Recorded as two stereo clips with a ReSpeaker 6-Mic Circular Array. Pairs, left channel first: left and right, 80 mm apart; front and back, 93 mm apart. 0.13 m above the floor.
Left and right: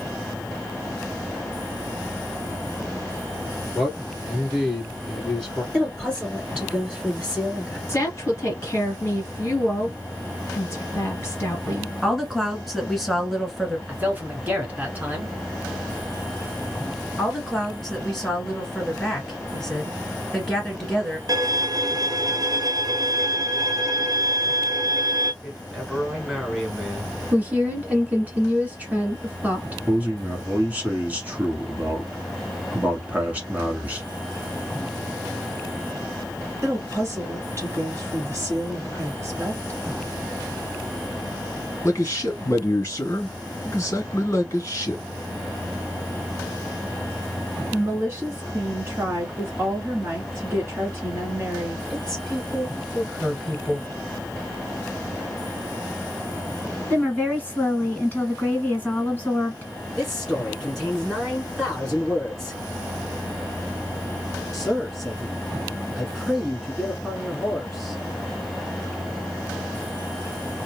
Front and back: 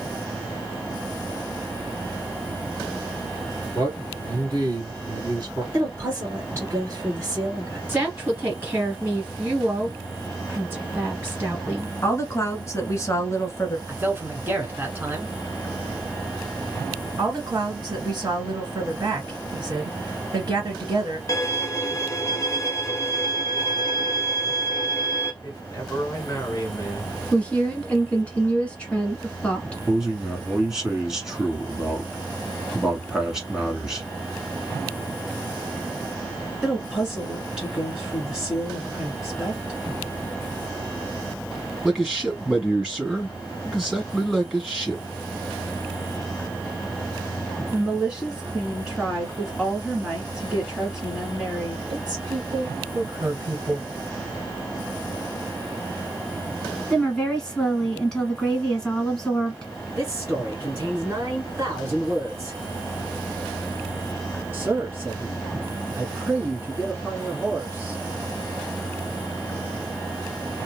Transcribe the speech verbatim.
What? Indeed. It'll puzzle it to go through the ceiling. Zatch will take care of me if you won't, answered Thab stoutly. All the clouds that we saw a little further... I fell from a garret that time. All the clouds that we saw a little further back, he said, had gathered together. If ever I marry a man... Coherent and continuous trend of thought. Supposing that all you say is true about, about past matters. It'll puzzle it to go through the ceiling, I expect. Like a ship, my dear sir. Exactly like a ship. The malicious queen tried with all her might to get Troutina married. It's people for her people. Simmer very slowly until the gravy is all absorbed. This story contains nine thousand words. Sir, said he, I pray you to get upon your horse.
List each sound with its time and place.
3.8 s a man speaking: 165° left, 1.8 m
5.7 s a woman speaking: 170° left, 1.8 m
7.9 s a woman speaking: 125° left, 2 m
12.0 s a woman speaking: straight ahead, 1.2 m
13.9 s a man speaking: 135° right, 1.2 m
17.2 s a woman speaking: 175° left, 2 m
21.3 s a violin: 55° right, 1.1 m
25.4 s a man speaking: 15° right, 1.7 m
27.3 s a woman speaking: 50° right, 1.2 m
29.9 s a man speaking: 105° right, 1.1 m
36.6 s a woman speaking: 100° right, 1.3 m
41.8 s a man speaking: 110° left, 1.9 m
47.7 s a woman speaking: 105° right, 1.3 m
51.9 s a woman speaking: 165° left, 2 m
56.9 s a woman speaking: 75° left, 1.6 m
60.0 s a man speaking: 175° left, 1.7 m
64.5 s a man speaking: straight behind, 1.1 m